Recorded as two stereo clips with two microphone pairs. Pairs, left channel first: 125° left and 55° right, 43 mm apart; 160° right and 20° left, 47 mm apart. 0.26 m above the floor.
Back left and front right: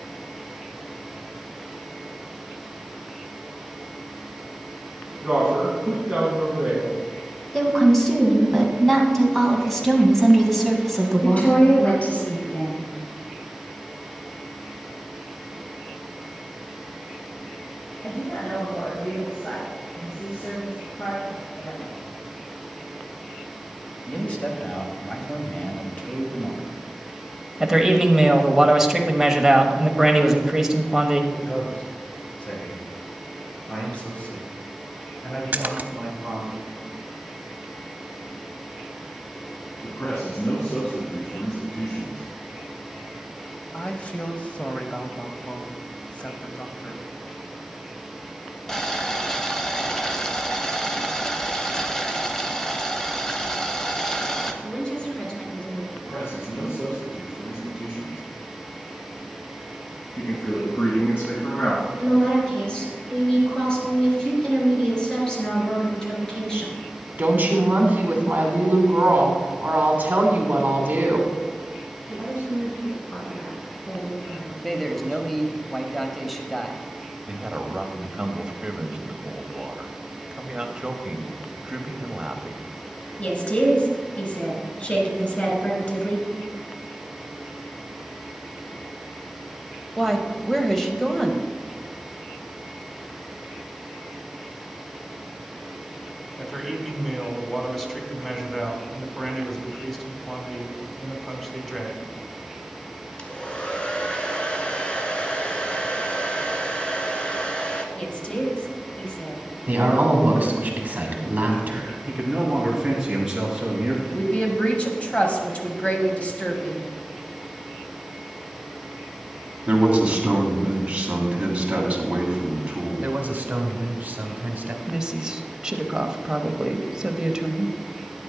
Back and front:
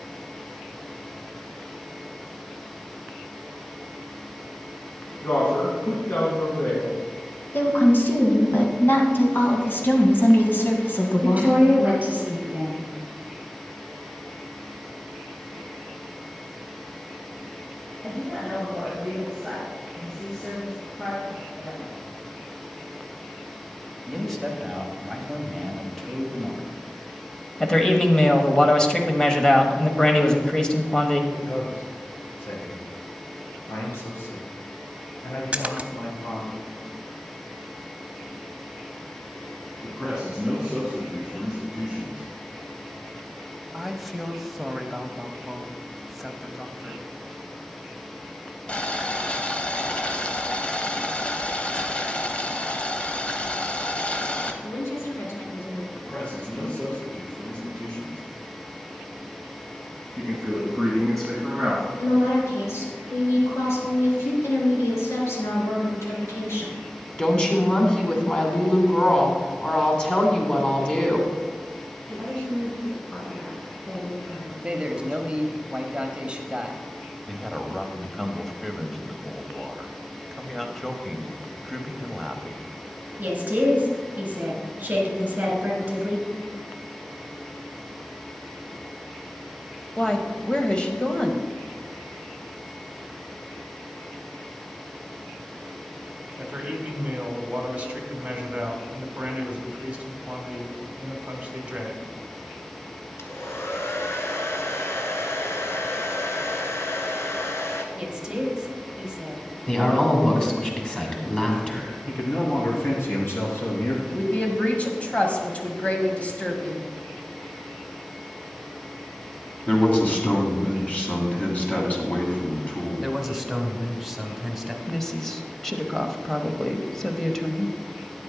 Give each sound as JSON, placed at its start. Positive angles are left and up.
{"t": 5.2, "sound": "a woman speaking", "azimuth_deg": -145, "distance_m": 2.5}
{"t": 7.5, "sound": "a woman speaking", "azimuth_deg": -155, "distance_m": 2.0}
{"t": 11.2, "sound": "a woman speaking", "azimuth_deg": 75, "distance_m": 5.5}
{"t": 18.0, "sound": "a woman speaking", "azimuth_deg": 125, "distance_m": 3.0}
{"t": 24.1, "sound": "a man speaking", "azimuth_deg": 120, "distance_m": 1.7}
{"t": 27.6, "sound": "a man speaking", "azimuth_deg": -120, "distance_m": 1.1}
{"t": 31.3, "sound": "a man speaking", "azimuth_deg": 180, "distance_m": 3.0}
{"t": 35.5, "sound": "a splash", "azimuth_deg": -35, "distance_m": 0.6}
{"t": 39.8, "sound": "a man speaking", "azimuth_deg": 100, "distance_m": 2.5}
{"t": 43.7, "sound": "a man speaking", "azimuth_deg": 110, "distance_m": 1.0}
{"t": 48.7, "sound": "boiling", "azimuth_deg": -175, "distance_m": 1.0}
{"t": 54.6, "sound": "a woman speaking", "azimuth_deg": -170, "distance_m": 3.0}
{"t": 55.9, "sound": "a man speaking", "azimuth_deg": 145, "distance_m": 4.0}
{"t": 60.2, "sound": "a man speaking", "azimuth_deg": 115, "distance_m": 2.0}
{"t": 62.0, "sound": "a woman speaking", "azimuth_deg": -165, "distance_m": 4.0}
{"t": 67.2, "sound": "a woman speaking", "azimuth_deg": -95, "distance_m": 2.0}
{"t": 72.1, "sound": "a woman speaking", "azimuth_deg": 140, "distance_m": 3.5}
{"t": 74.6, "sound": "a man speaking", "azimuth_deg": 40, "distance_m": 1.0}
{"t": 77.3, "sound": "a man speaking", "azimuth_deg": -85, "distance_m": 1.0}
{"t": 83.2, "sound": "a woman speaking", "azimuth_deg": 75, "distance_m": 3.0}
{"t": 90.0, "sound": "a woman speaking", "azimuth_deg": -165, "distance_m": 1.1}
{"t": 96.4, "sound": "a man speaking", "azimuth_deg": 55, "distance_m": 1.4}
{"t": 103.2, "sound": "a hair dryer", "azimuth_deg": -175, "distance_m": 1.2}
{"t": 108.0, "sound": "a woman speaking", "azimuth_deg": 85, "distance_m": 1.3}
{"t": 109.7, "sound": "a man speaking", "azimuth_deg": -95, "distance_m": 2.5}
{"t": 112.1, "sound": "a man speaking", "azimuth_deg": -130, "distance_m": 3.5}
{"t": 114.1, "sound": "a woman speaking", "azimuth_deg": 165, "distance_m": 1.7}
{"t": 119.7, "sound": "a man speaking", "azimuth_deg": -110, "distance_m": 2.5}
{"t": 123.0, "sound": "a man speaking", "azimuth_deg": -70, "distance_m": 1.5}
{"t": 124.8, "sound": "a woman speaking", "azimuth_deg": -90, "distance_m": 0.9}